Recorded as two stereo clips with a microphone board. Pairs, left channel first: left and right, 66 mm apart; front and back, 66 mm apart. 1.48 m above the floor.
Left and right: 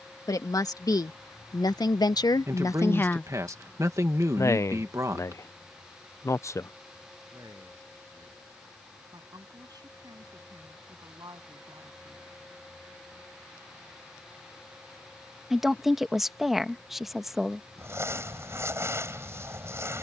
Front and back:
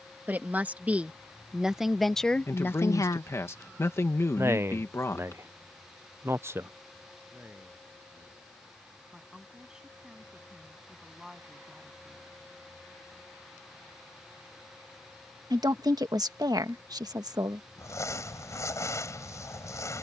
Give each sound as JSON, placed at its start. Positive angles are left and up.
{"t": 0.3, "sound": "a woman speaking", "azimuth_deg": 115}
{"t": 2.5, "sound": "a man speaking", "azimuth_deg": -50}
{"t": 4.4, "sound": "a man speaking", "azimuth_deg": 130}
{"t": 7.3, "sound": "a man speaking", "azimuth_deg": -120}
{"t": 9.1, "sound": "a woman speaking", "azimuth_deg": -100}
{"t": 15.5, "sound": "a woman speaking", "azimuth_deg": -175}
{"t": 17.8, "sound": "crumpling", "azimuth_deg": -40}